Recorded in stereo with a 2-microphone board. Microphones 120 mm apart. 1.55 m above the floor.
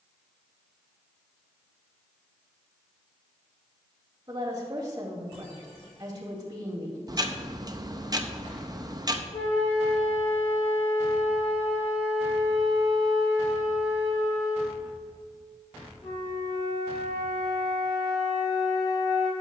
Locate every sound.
4.3 s a woman speaking: 35° right (ahead or behind), 2 m
7.1 s ticking: 35° right (ahead or behind), 0.6 m
9.3 s a flute: 70° left (ahead or behind), 2.5 m
16.0 s a flute: 55° left (ahead or behind), 1.7 m